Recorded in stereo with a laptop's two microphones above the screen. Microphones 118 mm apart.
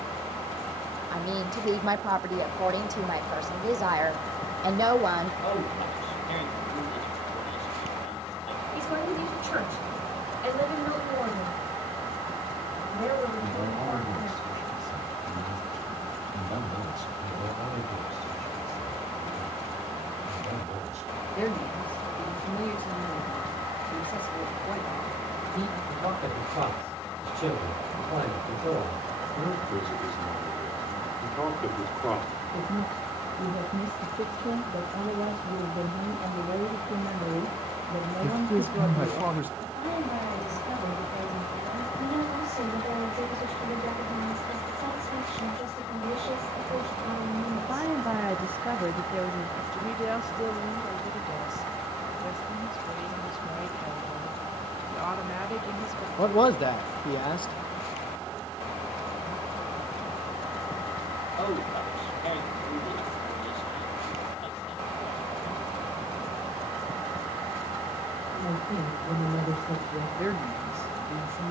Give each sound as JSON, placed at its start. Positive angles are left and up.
{"t": 1.1, "sound": "a woman speaking", "side_deg": -35, "distance_m": 0.7}
{"t": 5.4, "sound": "a man speaking", "side_deg": 80, "distance_m": 2.5}
{"t": 8.7, "sound": "a woman speaking", "side_deg": -20, "distance_m": 8.5}
{"t": 13.4, "sound": "a man speaking", "side_deg": -35, "distance_m": 6.0}
{"t": 17.2, "sound": "a man speaking", "side_deg": -80, "distance_m": 3.5}
{"t": 21.3, "sound": "a man speaking", "side_deg": 15, "distance_m": 3.0}
{"t": 25.9, "sound": "a man speaking", "side_deg": -60, "distance_m": 5.5}
{"t": 29.4, "sound": "a man speaking", "side_deg": -50, "distance_m": 6.5}
{"t": 31.2, "sound": "a man speaking", "side_deg": 0, "distance_m": 2.5}
{"t": 32.5, "sound": "a woman speaking", "side_deg": -40, "distance_m": 1.5}
{"t": 38.2, "sound": "a man speaking", "side_deg": -15, "distance_m": 1.1}
{"t": 39.6, "sound": "a woman speaking", "side_deg": -70, "distance_m": 6.5}
{"t": 42.0, "sound": "a woman speaking", "side_deg": -75, "distance_m": 4.5}
{"t": 47.5, "sound": "a woman speaking", "side_deg": -15, "distance_m": 0.7}
{"t": 49.7, "sound": "a woman speaking", "side_deg": -5, "distance_m": 1.1}
{"t": 56.2, "sound": "a man speaking", "side_deg": 45, "distance_m": 0.5}
{"t": 61.4, "sound": "a man speaking", "side_deg": 60, "distance_m": 2.5}
{"t": 68.3, "sound": "a woman speaking", "side_deg": -30, "distance_m": 3.5}
{"t": 70.2, "sound": "a man speaking", "side_deg": -20, "distance_m": 1.0}